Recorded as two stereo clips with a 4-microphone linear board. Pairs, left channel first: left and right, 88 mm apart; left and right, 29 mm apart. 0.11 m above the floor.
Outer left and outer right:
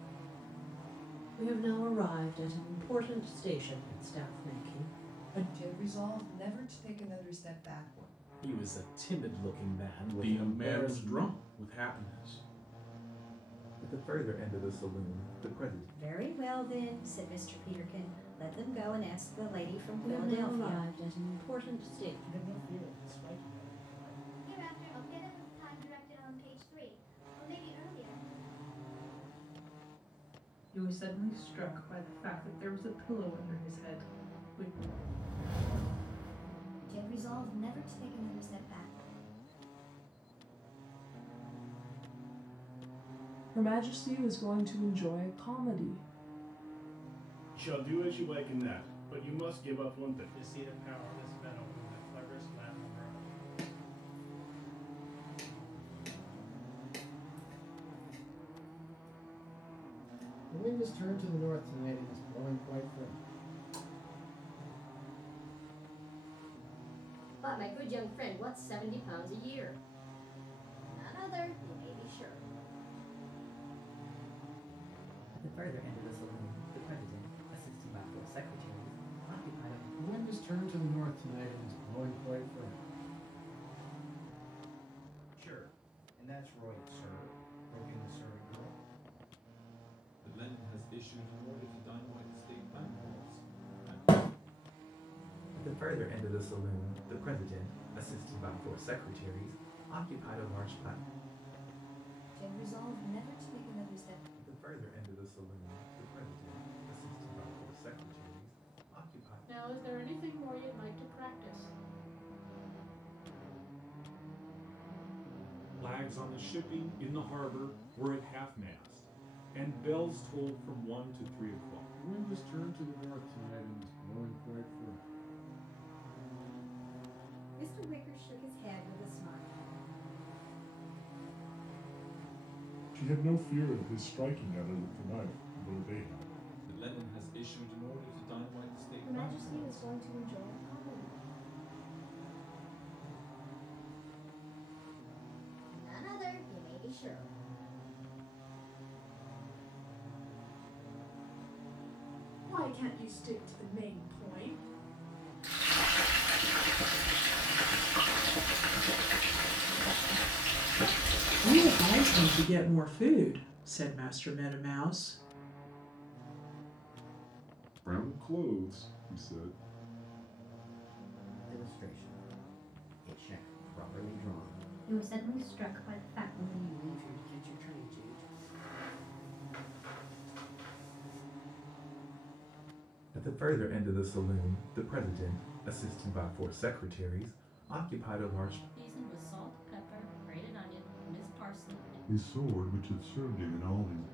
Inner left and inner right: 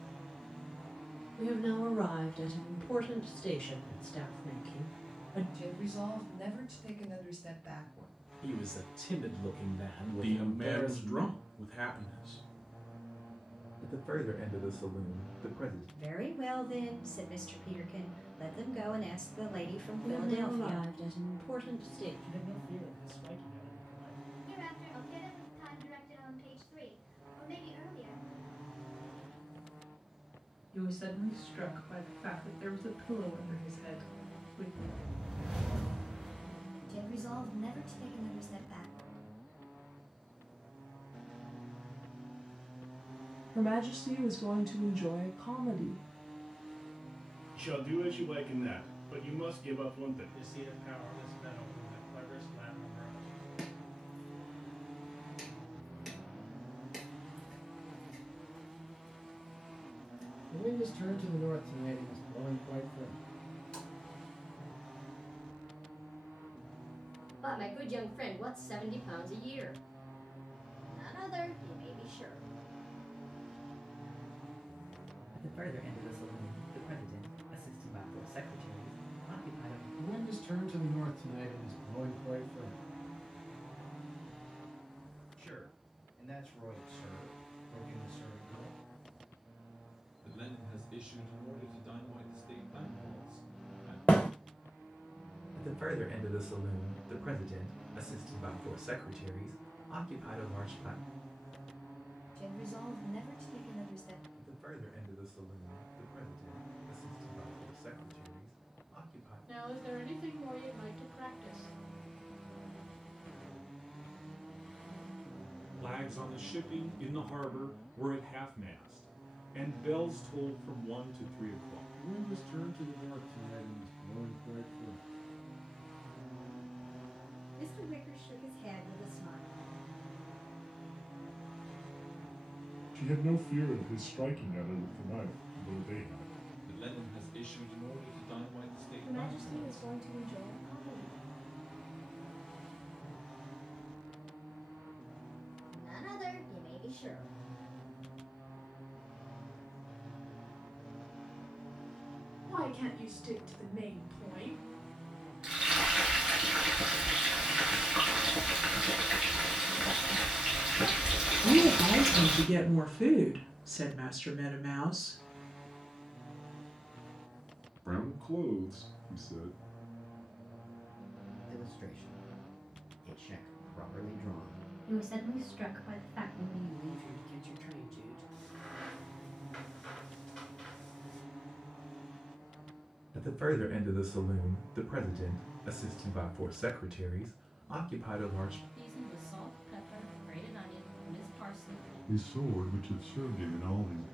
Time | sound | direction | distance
1.4 | a woman speaking | 25° left (ahead or behind) | 1.4 m
5.5 | a woman speaking | 10° right (ahead or behind) | 1.9 m
8.4 | a man speaking | 25° left (ahead or behind) | 1.6 m
10.2 | a man speaking | 10° left (ahead or behind) | 1.1 m
13.8 | a man speaking | 5° left (ahead or behind) | 1.2 m
15.9 | a woman speaking | 25° left (ahead or behind) | 1.4 m
20.0 | a woman speaking | 10° left (ahead or behind) | 1.5 m
22.2 | a man speaking | centre (ahead or behind) | 2 m
24.5 | a woman speaking | 25° left (ahead or behind) | 2.5 m
30.7 | a woman speaking | 15° left (ahead or behind) | 1.5 m
34.8 | a whoosh | 15° right (ahead or behind) | 1.2 m
36.9 | a woman speaking | 15° left (ahead or behind) | 1.1 m
43.5 | a woman speaking | 5° left (ahead or behind) | 1.4 m
47.5 | a man speaking | 20° right (ahead or behind) | 1.2 m
50.3 | a man speaking | 5° left (ahead or behind) | 2 m
53.6 | chopping | 5° left (ahead or behind) | 1.1 m
60.5 | a man speaking | 35° left (ahead or behind) | 1.5 m
63.7 | a splash | 35° left (ahead or behind) | 1.9 m
67.4 | a woman speaking | 30° left (ahead or behind) | 1.3 m
70.8 | a woman speaking | 25° right (ahead or behind) | 1.1 m
75.3 | a man speaking | 30° right (ahead or behind) | 1.3 m
80.0 | a man speaking | 15° left (ahead or behind) | 2 m
85.4 | a man speaking | 30° left (ahead or behind) | 1.8 m
90.2 | a man speaking | 30° right (ahead or behind) | 1.7 m
94.1 | a thud | 70° left (ahead or behind) | 0.9 m
95.5 | a man speaking | 20° right (ahead or behind) | 1.4 m
102.3 | a woman speaking | 25° left (ahead or behind) | 1.8 m
104.4 | a man speaking | 10° right (ahead or behind) | 1.6 m
109.5 | a woman speaking | 25° right (ahead or behind) | 1.2 m
115.8 | a man speaking | 20° right (ahead or behind) | 1.3 m
122.0 | a man speaking | centre (ahead or behind) | 1.5 m
127.6 | a woman speaking | 25° right (ahead or behind) | 1.7 m
132.9 | a man speaking | 5° left (ahead or behind) | 1.9 m
136.7 | a man speaking | 40° left (ahead or behind) | 1.5 m
139.1 | a woman speaking | 20° right (ahead or behind) | 1.7 m
145.7 | a woman speaking | 30° left (ahead or behind) | 1.5 m
152.5 | a woman speaking | 25° right (ahead or behind) | 1.2 m
155.4 | frying | 25° right (ahead or behind) | 1.7 m
161.4 | a woman speaking | centre (ahead or behind) | 1.1 m
167.8 | a man speaking | 5° left (ahead or behind) | 1.1 m
171.5 | a man speaking | 30° left (ahead or behind) | 1.7 m
174.9 | a woman speaking | 15° right (ahead or behind) | 1.0 m
176.4 | a man speaking | 10° left (ahead or behind) | 1.8 m
178.3 | a crack | 15° left (ahead or behind) | 2 m
183.1 | a man speaking | 20° right (ahead or behind) | 1.2 m
188.8 | a woman speaking | 5° right (ahead or behind) | 1.4 m
192.1 | a man speaking | 25° left (ahead or behind) | 2 m